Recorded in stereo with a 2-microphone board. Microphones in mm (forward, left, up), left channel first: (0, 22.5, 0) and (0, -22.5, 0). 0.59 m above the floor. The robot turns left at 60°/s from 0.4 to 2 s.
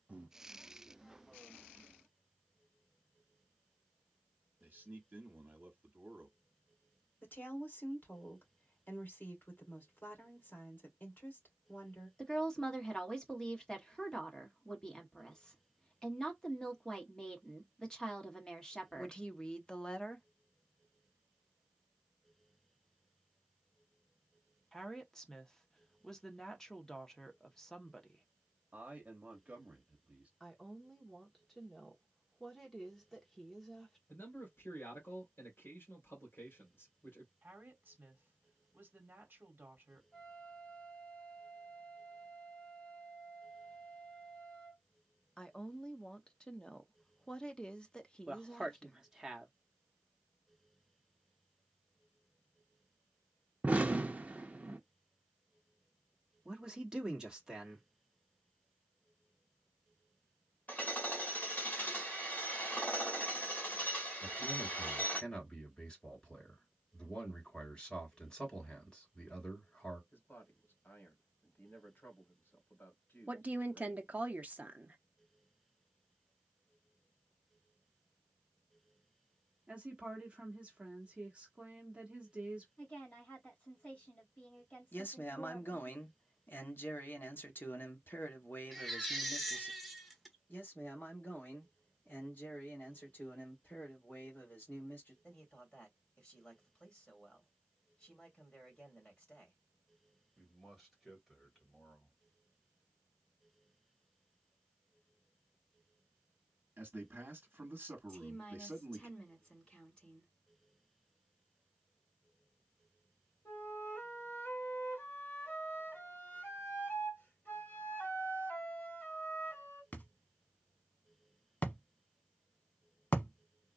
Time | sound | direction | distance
0.1 | breathing | 30° right (ahead or behind) | 0.6 m
4.6 | a man speaking | 40° right (ahead or behind) | 1.4 m
7.2 | a woman speaking | 45° left (ahead or behind) | 2 m
12.2 | a woman speaking | 20° left (ahead or behind) | 1.1 m
19.0 | a woman speaking | 20° left (ahead or behind) | 0.7 m
24.7 | a woman speaking | 15° left (ahead or behind) | 0.8 m
28.7 | a man speaking | 30° right (ahead or behind) | 1.3 m
30.4 | a woman speaking | 5° left (ahead or behind) | 1.0 m
34.1 | a man speaking | 60° left (ahead or behind) | 2.5 m
37.4 | a woman speaking | 45° right (ahead or behind) | 1.7 m
40.1 | a flute | 30° left (ahead or behind) | 1.1 m
45.4 | a woman speaking | 20° left (ahead or behind) | 0.6 m
48.3 | a man speaking | 15° right (ahead or behind) | 0.8 m
53.6 | an explosion | 30° right (ahead or behind) | 0.5 m
56.5 | a man speaking | 15° right (ahead or behind) | 1.4 m
60.7 | hammering | 40° left (ahead or behind) | 1.9 m
64.2 | a man speaking | 20° left (ahead or behind) | 3 m
70.1 | a man speaking | 50° left (ahead or behind) | 2 m
73.3 | a woman speaking | 35° right (ahead or behind) | 0.6 m
79.7 | a woman speaking | 25° right (ahead or behind) | 1.3 m
82.8 | a woman speaking | 35° left (ahead or behind) | 2.5 m
84.9 | a man speaking | 50° left (ahead or behind) | 1.0 m
88.7 | a baby crying | centre (ahead or behind) | 1.1 m
90.5 | a man speaking | 45° left (ahead or behind) | 2 m
95.2 | a man speaking | 20° left (ahead or behind) | 2.5 m
100.4 | a man speaking | 10° left (ahead or behind) | 1.9 m
106.8 | a man speaking | 45° right (ahead or behind) | 1.4 m
108.1 | a woman speaking | 20° left (ahead or behind) | 3 m
113.5 | a flute | 45° left (ahead or behind) | 2.5 m
119.9 | a thud | 40° left (ahead or behind) | 0.8 m